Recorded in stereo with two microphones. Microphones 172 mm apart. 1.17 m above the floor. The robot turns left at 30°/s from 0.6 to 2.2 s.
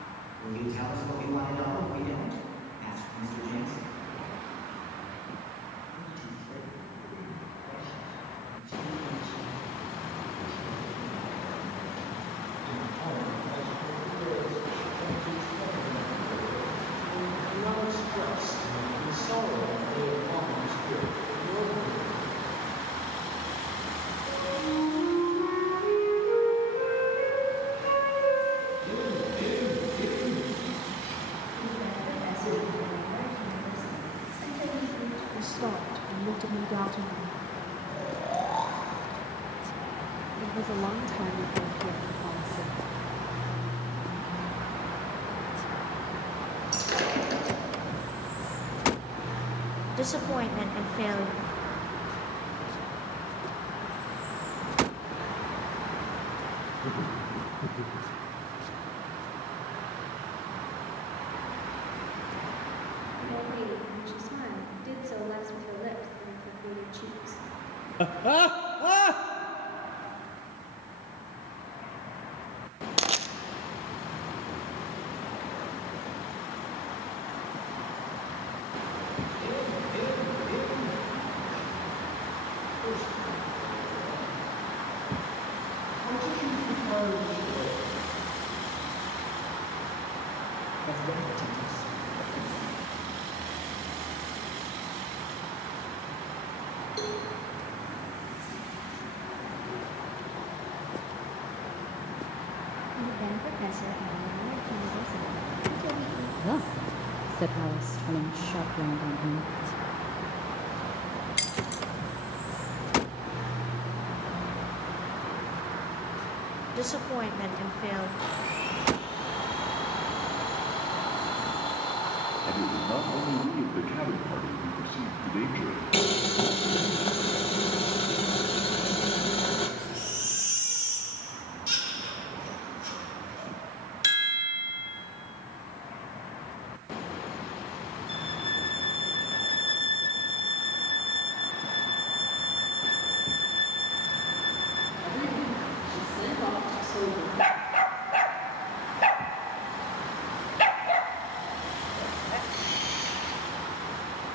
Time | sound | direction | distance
0.4 | a man speaking | 130° left | 9.5 m
5.9 | a man speaking | 60° left (ahead or behind) | 9 m
12.6 | a man speaking | 40° left (ahead or behind) | 6 m
17.3 | a man speaking | 35° right (ahead or behind) | 4.5 m
24.2 | a flute | 50° left (ahead or behind) | 6 m
28.8 | a man speaking | 35° left (ahead or behind) | 9 m
31.6 | a woman speaking | 70° right (ahead or behind) | 6.5 m
35.3 | a woman speaking | 25° right (ahead or behind) | 1.6 m
37.9 | snoring | 5° left (ahead or behind) | 1.2 m
40.4 | a woman speaking | centre (ahead or behind) | 1.2 m
46.7 | breaking glass | 75° right (ahead or behind) | 3.5 m
50.0 | a woman speaking | centre (ahead or behind) | 1.2 m
51.4 | a thud | 55° left (ahead or behind) | 9 m
56.8 | laughter | 70° left (ahead or behind) | 1.0 m
63.2 | a woman speaking | 70° right (ahead or behind) | 2.5 m
68.0 | a scream | 50° left (ahead or behind) | 0.7 m
73.0 | crushing | 40° right (ahead or behind) | 0.6 m
79.4 | a man speaking | 45° left (ahead or behind) | 4 m
86.0 | a woman speaking | 30° left (ahead or behind) | 6.5 m
90.9 | a man speaking | 40° left (ahead or behind) | 2.5 m
97.0 | a cowbell | 70° left (ahead or behind) | 3.5 m
103.0 | a woman speaking | 55° right (ahead or behind) | 1.1 m
106.4 | a woman speaking | 5° left (ahead or behind) | 0.7 m
111.4 | keys jangling | 70° left (ahead or behind) | 0.5 m
116.8 | a woman speaking | centre (ahead or behind) | 1.0 m
118.2 | a blender | 30° left (ahead or behind) | 1.9 m
122.5 | a man speaking | 10° left (ahead or behind) | 2.5 m
125.9 | boiling | 35° left (ahead or behind) | 1.2 m
129.8 | a baby crying | 60° right (ahead or behind) | 4.5 m
134.0 | a chime | 20° right (ahead or behind) | 1.3 m
138.1 | a violin | 35° left (ahead or behind) | 0.5 m
145.0 | a woman speaking | 25° left (ahead or behind) | 3 m
147.4 | a dog barking | 50° left (ahead or behind) | 1.3 m
152.5 | a camera shutter | 70° left (ahead or behind) | 3.5 m